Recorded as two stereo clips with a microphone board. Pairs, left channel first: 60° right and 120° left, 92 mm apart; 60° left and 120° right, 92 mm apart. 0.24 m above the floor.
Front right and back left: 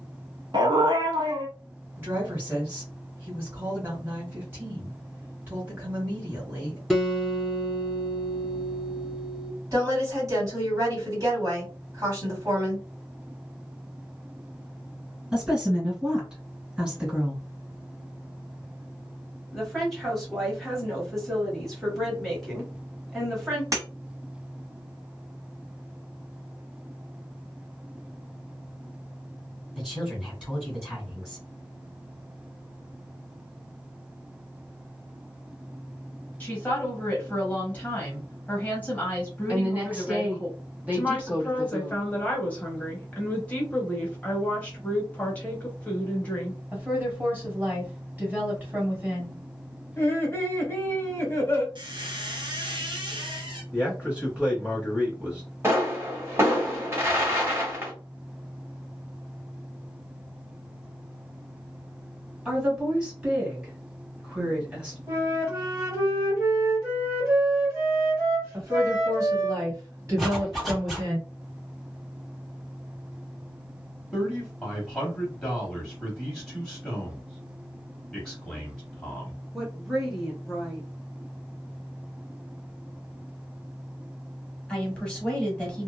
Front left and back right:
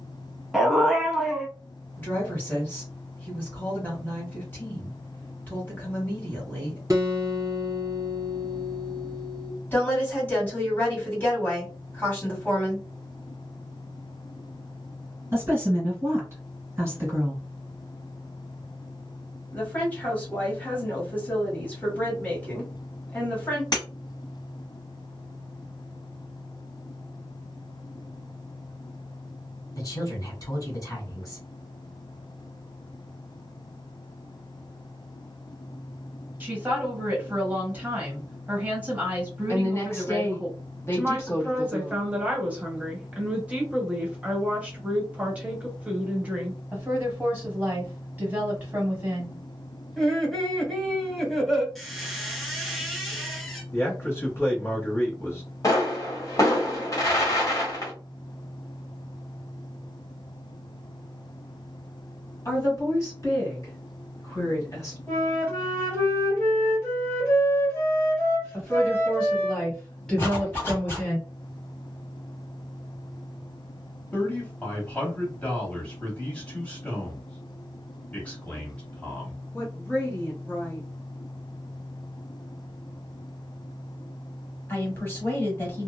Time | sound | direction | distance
0.5 | a dog barking | 150° left | 0.6 m
2.0 | a woman speaking | 90° left | 1.6 m
6.9 | a guitar | 155° right | 1.3 m
9.7 | a woman speaking | 115° left | 1.8 m
15.3 | a woman speaking | 165° right | 1.9 m
19.5 | a woman speaking | 25° left | 1.4 m
23.7 | breaking glass | 75° left | 1.2 m
29.8 | a woman speaking | 40° left | 1.7 m
36.4 | a woman speaking | 90° right | 1.2 m
39.5 | a woman speaking | 60° left | 1.1 m
40.9 | a woman speaking | 85° right | 0.9 m
46.7 | a woman speaking | straight behind | 1.5 m
50.0 | laughter | 25° right | 1.1 m
51.8 | a squeak | 145° left | 0.8 m
53.7 | a man speaking | 55° left | 1.0 m
55.6 | a pop | 70° left | 1.4 m
62.5 | a woman speaking | 50° left | 1.8 m
65.1 | a flute | 90° left | 1.6 m
68.5 | a woman speaking | 140° left | 1.8 m
70.2 | a zipper | 30° left | 1.2 m
74.1 | a man speaking | 10° left | 1.0 m
79.5 | a woman speaking | 30° left | 1.1 m
84.7 | a woman speaking | 10° left | 1.3 m